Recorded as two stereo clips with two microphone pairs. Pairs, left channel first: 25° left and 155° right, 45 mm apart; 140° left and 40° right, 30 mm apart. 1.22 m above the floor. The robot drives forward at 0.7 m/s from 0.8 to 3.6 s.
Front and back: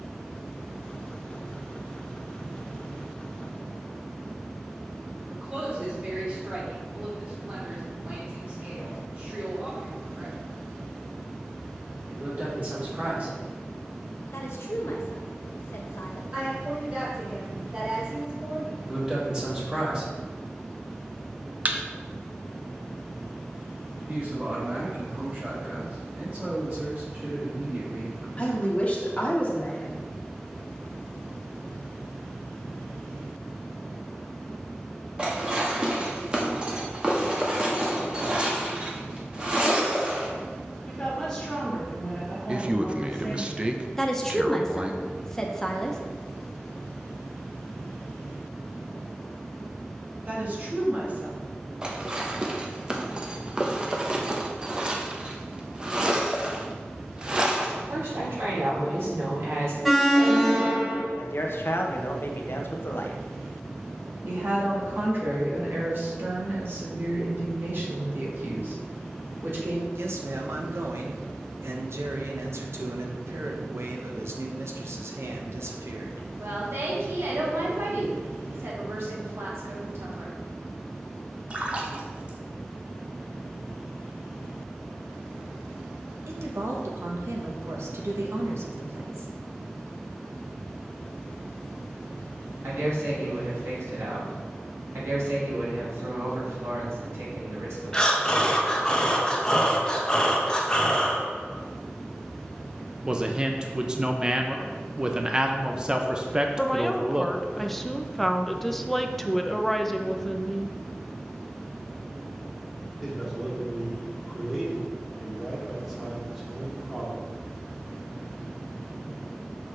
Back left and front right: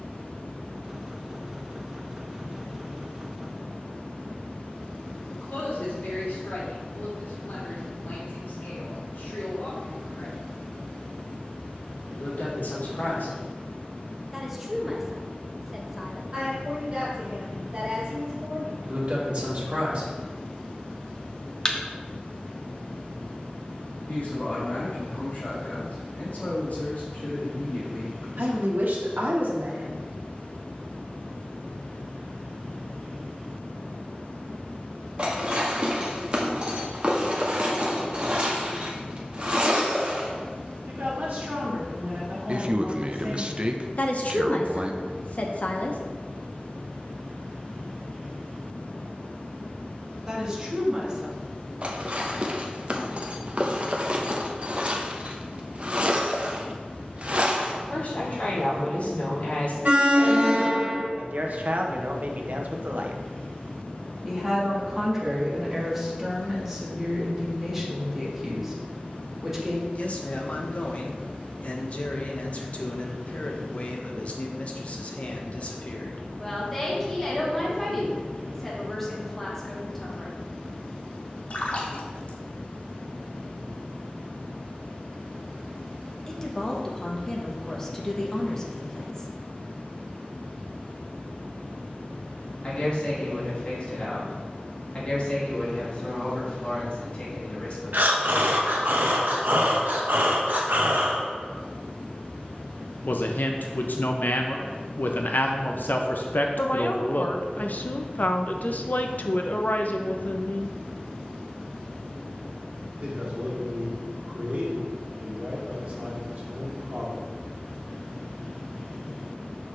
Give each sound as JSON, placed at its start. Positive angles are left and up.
{"t": 5.3, "sound": "a woman speaking", "azimuth_deg": 150, "distance_m": 3.0}
{"t": 12.1, "sound": "a man speaking", "azimuth_deg": 155, "distance_m": 3.0}
{"t": 14.3, "sound": "a woman speaking", "azimuth_deg": 45, "distance_m": 1.3}
{"t": 16.3, "sound": "a woman speaking", "azimuth_deg": -95, "distance_m": 3.0}
{"t": 18.8, "sound": "a man speaking", "azimuth_deg": -85, "distance_m": 2.5}
{"t": 21.6, "sound": "a thud", "azimuth_deg": -165, "distance_m": 0.6}
{"t": 24.1, "sound": "a man speaking", "azimuth_deg": 165, "distance_m": 2.5}
{"t": 28.4, "sound": "a woman speaking", "azimuth_deg": -35, "distance_m": 1.5}
{"t": 35.2, "sound": "dishes clattering", "azimuth_deg": -90, "distance_m": 1.3}
{"t": 40.9, "sound": "a woman speaking", "azimuth_deg": -65, "distance_m": 1.9}
{"t": 42.5, "sound": "a man speaking", "azimuth_deg": -90, "distance_m": 0.6}
{"t": 44.0, "sound": "a woman speaking", "azimuth_deg": 105, "distance_m": 0.9}
{"t": 50.3, "sound": "a woman speaking", "azimuth_deg": -105, "distance_m": 1.7}
{"t": 51.8, "sound": "dishes clattering", "azimuth_deg": -85, "distance_m": 0.8}
{"t": 57.9, "sound": "a woman speaking", "azimuth_deg": 180, "distance_m": 3.0}
{"t": 59.9, "sound": "an alarm", "azimuth_deg": -65, "distance_m": 1.1}
{"t": 61.2, "sound": "a man speaking", "azimuth_deg": -5, "distance_m": 0.8}
{"t": 64.2, "sound": "a woman speaking", "azimuth_deg": -120, "distance_m": 1.9}
{"t": 69.9, "sound": "a man speaking", "azimuth_deg": -175, "distance_m": 1.0}
{"t": 76.4, "sound": "a woman speaking", "azimuth_deg": -135, "distance_m": 1.7}
{"t": 81.5, "sound": "a splash", "azimuth_deg": 155, "distance_m": 1.0}
{"t": 86.3, "sound": "a woman speaking", "azimuth_deg": -145, "distance_m": 1.3}
{"t": 92.6, "sound": "a man speaking", "azimuth_deg": -165, "distance_m": 2.5}
{"t": 97.9, "sound": "breathing", "azimuth_deg": -50, "distance_m": 0.9}
{"t": 103.1, "sound": "a man speaking", "azimuth_deg": 135, "distance_m": 0.6}
{"t": 106.6, "sound": "a woman speaking", "azimuth_deg": 110, "distance_m": 0.6}
{"t": 113.0, "sound": "a man speaking", "azimuth_deg": -75, "distance_m": 2.5}